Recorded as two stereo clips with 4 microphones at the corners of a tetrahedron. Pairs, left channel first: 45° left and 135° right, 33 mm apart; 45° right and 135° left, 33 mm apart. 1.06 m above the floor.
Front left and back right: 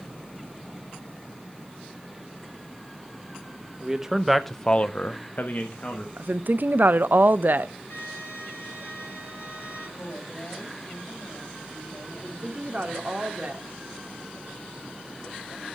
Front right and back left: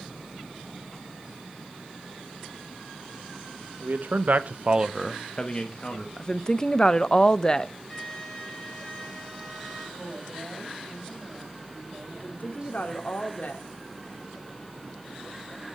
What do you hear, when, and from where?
3.8 s a man speaking: 150° left, 1.5 m; by 6.1 s 5° left, 1.8 m
6.2 s a woman speaking: 110° right, 0.5 m
7.9 s a violin: 35° left, 6.5 m
10.0 s a woman speaking: 80° left, 5.5 m
12.1 s a woman speaking: 80° right, 2.5 m